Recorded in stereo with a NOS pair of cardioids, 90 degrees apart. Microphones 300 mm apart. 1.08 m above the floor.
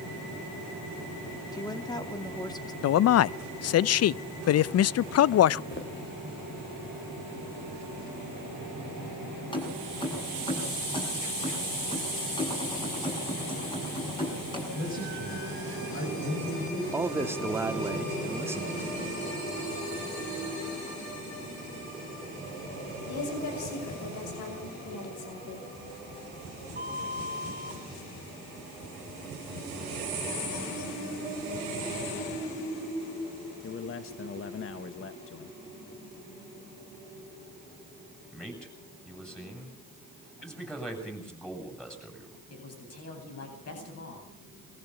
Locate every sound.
1.5 s a woman speaking: 15° left, 2.5 m
2.8 s a man speaking: 55° left, 0.6 m
5.7 s footsteps: 35° left, 4 m
9.5 s keys jangling: 15° left, 8 m
14.7 s a man speaking: 45° left, 7.5 m
16.9 s a man speaking: 10° right, 2 m
23.1 s a woman speaking: 70° left, 6 m
26.8 s a flute: 30° right, 2.5 m
33.6 s a man speaking: 45° left, 1.1 m
38.3 s a man speaking: straight ahead, 8.5 m
42.5 s a man speaking: 55° left, 9 m